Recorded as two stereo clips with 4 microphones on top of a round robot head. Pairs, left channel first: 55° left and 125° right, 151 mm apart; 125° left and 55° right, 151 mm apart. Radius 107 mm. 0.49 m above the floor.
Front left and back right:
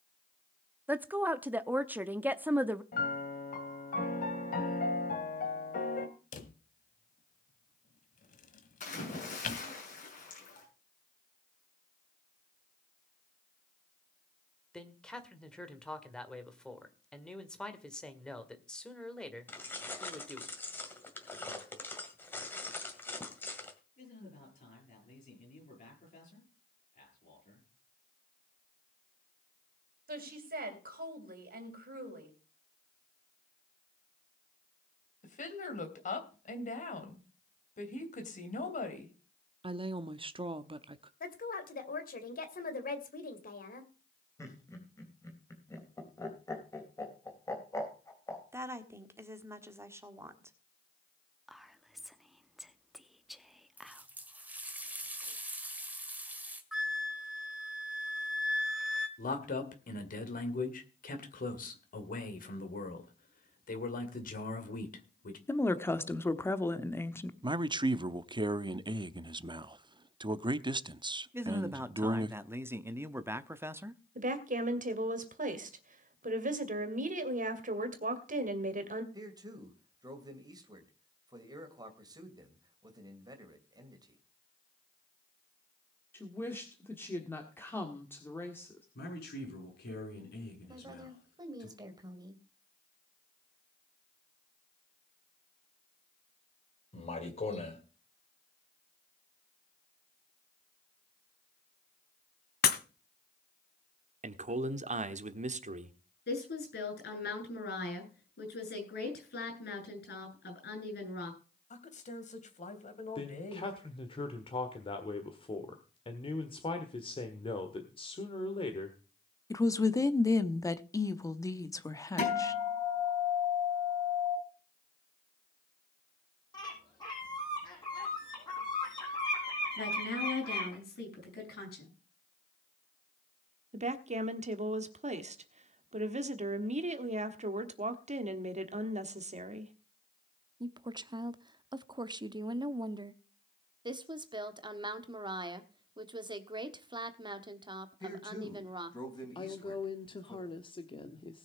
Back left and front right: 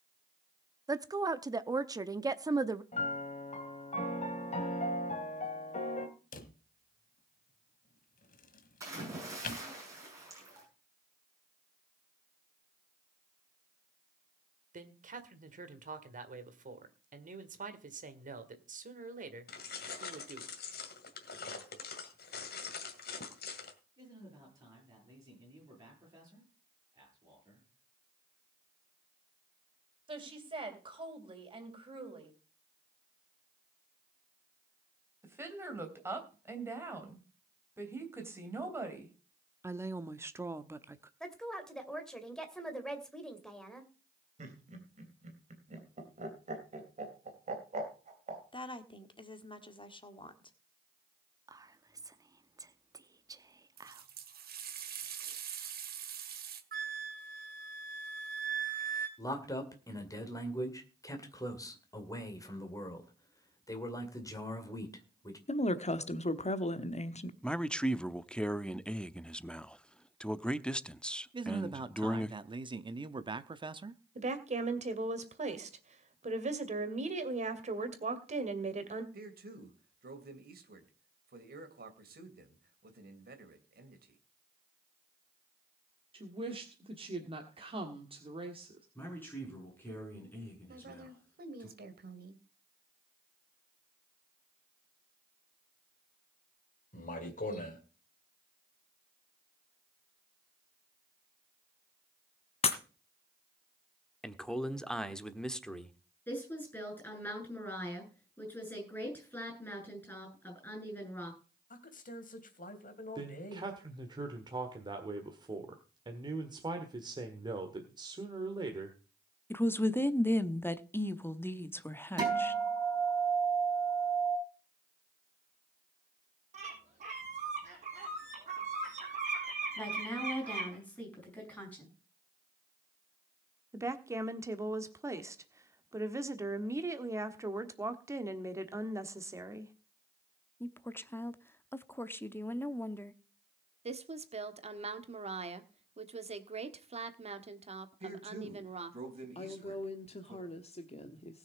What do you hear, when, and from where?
0.9 s a woman speaking: 65° right, 0.7 m
2.9 s a piano: 80° left, 1.9 m
6.3 s a drawer: 90° left, 1.2 m
8.8 s a splash: 15° left, 6.5 m
14.7 s a man speaking: 30° right, 1.9 m
19.5 s keys jangling: 130° left, 2 m
24.0 s a man speaking: 15° left, 9.5 m
30.1 s a woman speaking: 110° right, 4 m
35.2 s a woman speaking: 20° left, 3 m
39.6 s a woman speaking: 115° right, 0.9 m
41.2 s a woman speaking: 40° left, 2.5 m
44.4 s laughter: 15° right, 3.5 m
48.5 s a woman speaking: 170° left, 1.8 m
51.5 s whispering: 35° right, 0.8 m
53.8 s a running tap: 45° right, 1.7 m
56.7 s a flute: 40° right, 2.5 m
59.2 s a man speaking: 60° left, 2.5 m
65.5 s a woman speaking: 125° left, 1.1 m
67.4 s a man speaking: 155° right, 0.7 m
71.3 s a man speaking: 65° right, 0.8 m
74.2 s a woman speaking: 95° right, 2 m
79.1 s a man speaking: 60° right, 2.5 m
86.1 s a woman speaking: 15° right, 1.7 m
89.0 s a man speaking: 50° left, 6.5 m
90.7 s a woman speaking: 60° right, 2 m
96.9 s a man speaking: 95° left, 2.5 m
102.6 s breaking glass: 75° left, 1.7 m
104.2 s a man speaking: 150° right, 1.2 m
106.3 s a woman speaking: 45° left, 8 m
111.7 s a man speaking: 95° left, 2.5 m
113.2 s a man speaking: 5° left, 1.5 m
119.5 s a woman speaking: 75° left, 1.0 m
122.2 s a guitar: 10° left, 5 m
126.5 s a bird: 10° right, 4 m
129.8 s a woman speaking: 45° left, 6.5 m
133.7 s a woman speaking: 120° right, 1.5 m
140.6 s a woman speaking: 170° right, 0.8 m
143.8 s a woman speaking: 75° right, 1.4 m
148.0 s a man speaking: 5° right, 4 m
149.3 s a woman speaking: 100° left, 1.0 m